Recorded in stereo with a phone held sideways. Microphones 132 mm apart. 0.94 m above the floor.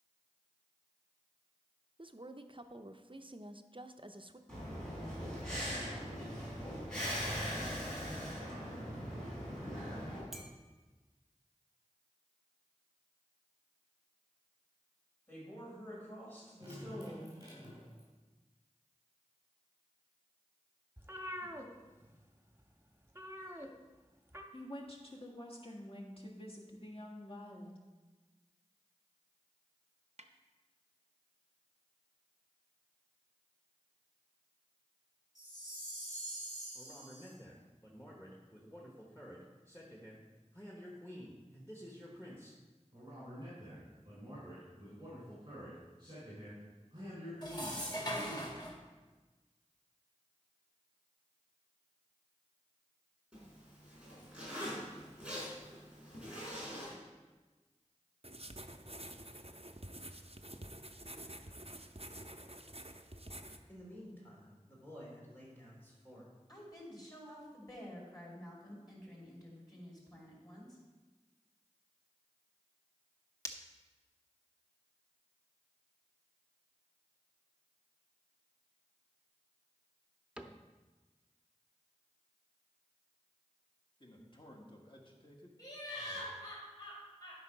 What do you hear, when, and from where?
2.0 s a woman speaking: 45° right (ahead or behind), 0.5 m
4.5 s breathing: 5° left (ahead or behind), 4.5 m
10.3 s a clink: 5° right (ahead or behind), 0.8 m
15.3 s a woman speaking: 15° left (ahead or behind), 5 m
16.6 s dripping: 30° right (ahead or behind), 5 m
21.0 s a cat meowing: 20° right (ahead or behind), 0.8 m
24.5 s a woman speaking: 50° left (ahead or behind), 1.5 m
30.2 s a snare drum: 60° right (ahead or behind), 0.6 m
35.4 s a chime: 85° left, 5 m
36.8 s a man speaking: 20° left (ahead or behind), 1.2 m
42.9 s a man speaking: 35° right (ahead or behind), 3.5 m
47.4 s dishes clattering: 35° left (ahead or behind), 1.2 m
53.3 s a zipper: 10° right (ahead or behind), 4 m
58.2 s writing: 55° right (ahead or behind), 0.6 m
63.7 s a man speaking: 15° left (ahead or behind), 3.5 m
66.5 s a woman speaking: 35° left (ahead or behind), 3 m
73.5 s breaking glass: 25° left (ahead or behind), 0.7 m
80.4 s a cupboard door: 10° right (ahead or behind), 0.6 m
84.0 s a man speaking: 40° left (ahead or behind), 1.4 m
85.6 s laughter: 30° left (ahead or behind), 4.5 m